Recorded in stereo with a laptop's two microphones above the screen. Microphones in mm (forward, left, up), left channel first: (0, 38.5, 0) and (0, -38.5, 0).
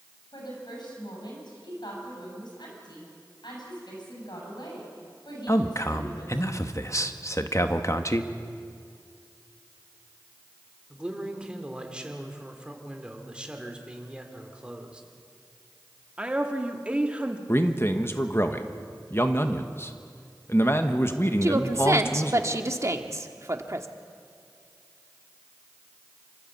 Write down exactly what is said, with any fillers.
For the first moment, he thought the room was empty, and his vixen got away, for he Come, come, considered enough of this, said Cavalcanti. A glimmering candlelight shone from a front window, the shutters being yet unclosed. I offer you eight hundred. Green things were growing, young onions, and the man who was weeding them paused. She will consent, but she disdains for the present.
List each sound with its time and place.
0.3 s a woman speaking: 75° left (ahead or behind), 7.5 m
5.5 s a man speaking: 40° left (ahead or behind), 1.0 m
10.9 s a man speaking: 15° right (ahead or behind), 3 m
16.2 s a woman speaking: 15° right (ahead or behind), 1.4 m
17.5 s a man speaking: 35° left (ahead or behind), 1.1 m
21.4 s a woman speaking: 40° right (ahead or behind), 1.6 m